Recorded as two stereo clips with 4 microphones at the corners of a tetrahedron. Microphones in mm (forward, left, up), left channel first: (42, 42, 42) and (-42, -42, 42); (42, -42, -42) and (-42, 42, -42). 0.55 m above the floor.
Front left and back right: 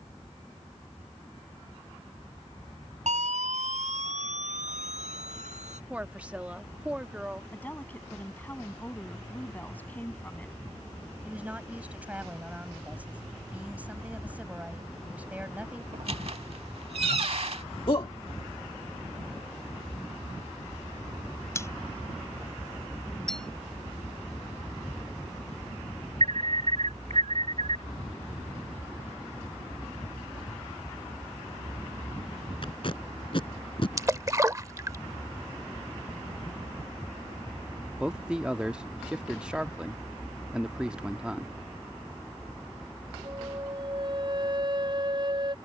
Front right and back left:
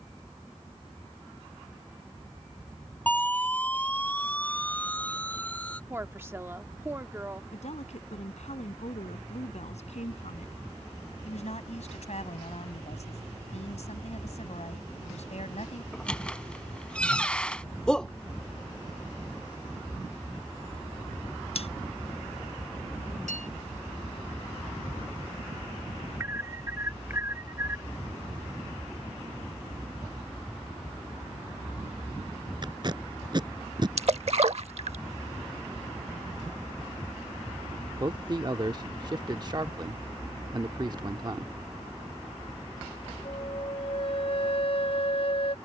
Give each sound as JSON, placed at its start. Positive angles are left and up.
{"t": 3.1, "sound": "a siren", "azimuth_deg": -120}
{"t": 5.9, "sound": "a woman speaking", "azimuth_deg": 165}
{"t": 7.5, "sound": "a woman speaking", "azimuth_deg": -30}
{"t": 11.2, "sound": "a woman speaking", "azimuth_deg": -60}
{"t": 15.9, "sound": "a squeak", "azimuth_deg": -125}
{"t": 17.9, "sound": "a shout", "azimuth_deg": 35}
{"t": 21.6, "sound": "a pop", "azimuth_deg": -20}
{"t": 23.3, "sound": "a bell", "azimuth_deg": 130}
{"t": 26.2, "sound": "an alarm", "azimuth_deg": -155}
{"t": 32.6, "sound": "tape being pulled", "azimuth_deg": 85}
{"t": 34.0, "sound": "a splash", "azimuth_deg": 160}
{"t": 38.0, "sound": "a man speaking", "azimuth_deg": 150}
{"t": 43.2, "sound": "a flute", "azimuth_deg": -85}